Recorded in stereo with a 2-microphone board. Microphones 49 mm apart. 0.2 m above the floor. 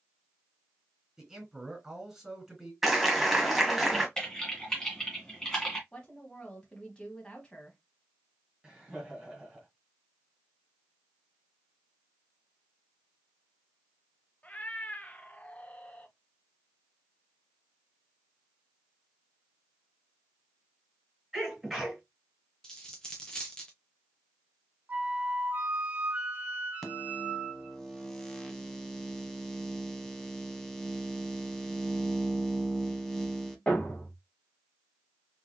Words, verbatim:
The emperor also to be What in the world could we do without her?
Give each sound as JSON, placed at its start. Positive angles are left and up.
{"t": 1.2, "sound": "a man speaking", "side_deg": -5, "distance_m": 3.0}
{"t": 2.8, "sound": "a clap", "side_deg": -5, "distance_m": 1.3}
{"t": 4.2, "sound": "typing on a keyboard", "side_deg": 10, "distance_m": 1.9}
{"t": 5.9, "sound": "a woman speaking", "side_deg": 15, "distance_m": 1.1}
{"t": 8.6, "sound": "laughter", "side_deg": -15, "distance_m": 1.3}
{"t": 14.4, "sound": "a cat meowing", "side_deg": 30, "distance_m": 0.5}
{"t": 21.3, "sound": "a sneeze", "side_deg": 0, "distance_m": 3.0}
{"t": 22.6, "sound": "a dropped coin", "side_deg": 15, "distance_m": 0.9}
{"t": 24.9, "sound": "a flute", "side_deg": -25, "distance_m": 1.4}
{"t": 26.8, "sound": "a microwave", "side_deg": 10, "distance_m": 1.0}
{"t": 33.7, "sound": "a thud", "side_deg": 25, "distance_m": 1.9}